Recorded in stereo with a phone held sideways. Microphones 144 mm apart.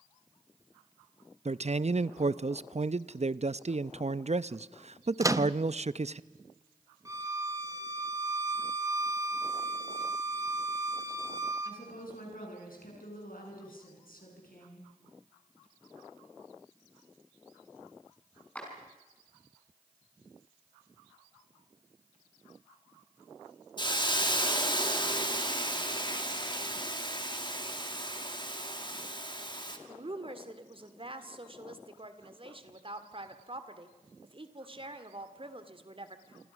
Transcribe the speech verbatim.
D'Artagnan and Porthos pointed to their dusty and torn dresses, but the cardinal shook his head. I suppose my brother is kept a little at a distance, said the king. That it was a vast socialistic organization without private property, with equal sharing of all privileges, were never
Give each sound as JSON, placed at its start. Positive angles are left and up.
{"t": 1.4, "sound": "a man speaking", "side_deg": -50, "distance_m": 0.5}
{"t": 5.2, "sound": "a microwave", "side_deg": -20, "distance_m": 0.6}
{"t": 7.0, "sound": "a violin", "side_deg": -20, "distance_m": 1.9}
{"t": 11.7, "sound": "a woman speaking", "side_deg": 85, "distance_m": 7.0}
{"t": 18.6, "sound": "a clap", "side_deg": 10, "distance_m": 5.5}
{"t": 23.8, "sound": "a hiss", "side_deg": 30, "distance_m": 2.0}
{"t": 29.9, "sound": "a woman speaking", "side_deg": -40, "distance_m": 1.9}